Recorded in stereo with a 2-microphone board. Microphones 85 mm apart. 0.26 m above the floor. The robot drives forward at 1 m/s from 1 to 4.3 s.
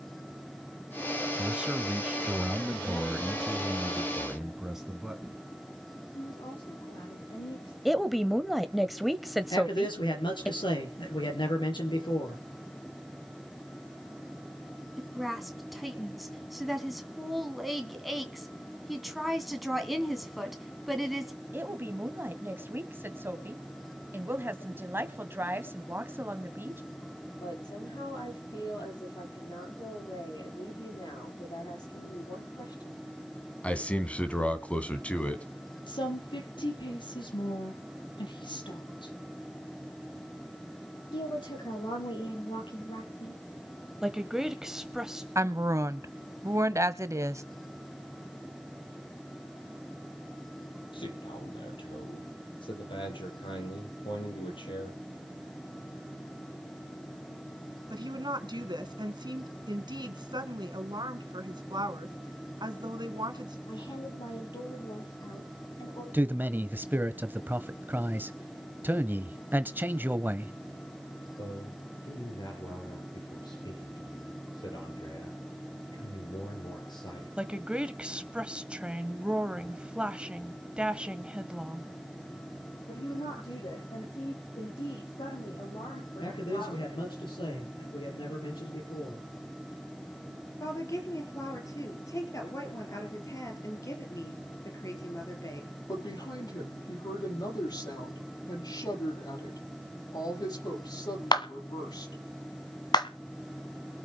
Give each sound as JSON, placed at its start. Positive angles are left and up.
{"t": 1.4, "sound": "a man speaking", "side_deg": -10, "distance_m": 1.4}
{"t": 6.1, "sound": "a woman speaking", "side_deg": 65, "distance_m": 7.0}
{"t": 7.8, "sound": "a woman speaking", "side_deg": 0, "distance_m": 1.0}
{"t": 9.5, "sound": "a man speaking", "side_deg": 70, "distance_m": 5.0}
{"t": 15.0, "sound": "a woman speaking", "side_deg": 0, "distance_m": 2.5}
{"t": 21.5, "sound": "a woman speaking", "side_deg": -25, "distance_m": 1.9}
{"t": 27.4, "sound": "a woman speaking", "side_deg": 60, "distance_m": 9.0}
{"t": 33.6, "sound": "a man speaking", "side_deg": 15, "distance_m": 2.5}
{"t": 35.9, "sound": "a woman speaking", "side_deg": 65, "distance_m": 6.5}
{"t": 41.1, "sound": "a woman speaking", "side_deg": 70, "distance_m": 8.5}
{"t": 44.0, "sound": "a woman speaking", "side_deg": -5, "distance_m": 1.4}
{"t": 45.4, "sound": "a woman speaking", "side_deg": -35, "distance_m": 1.1}
{"t": 50.9, "sound": "a man speaking", "side_deg": 75, "distance_m": 6.5}
{"t": 57.9, "sound": "a woman speaking", "side_deg": -60, "distance_m": 2.5}
{"t": 63.7, "sound": "a woman speaking", "side_deg": 70, "distance_m": 6.5}
{"t": 66.1, "sound": "a man speaking", "side_deg": -20, "distance_m": 1.1}
{"t": 71.4, "sound": "a man speaking", "side_deg": 55, "distance_m": 6.0}
{"t": 77.4, "sound": "a woman speaking", "side_deg": -10, "distance_m": 1.5}
{"t": 82.9, "sound": "a woman speaking", "side_deg": 75, "distance_m": 8.0}
{"t": 86.2, "sound": "a man speaking", "side_deg": 75, "distance_m": 5.5}
{"t": 90.6, "sound": "a woman speaking", "side_deg": 40, "distance_m": 4.5}
{"t": 95.9, "sound": "a woman speaking", "side_deg": 55, "distance_m": 8.0}
{"t": 101.3, "sound": "a clap", "side_deg": 60, "distance_m": 1.8}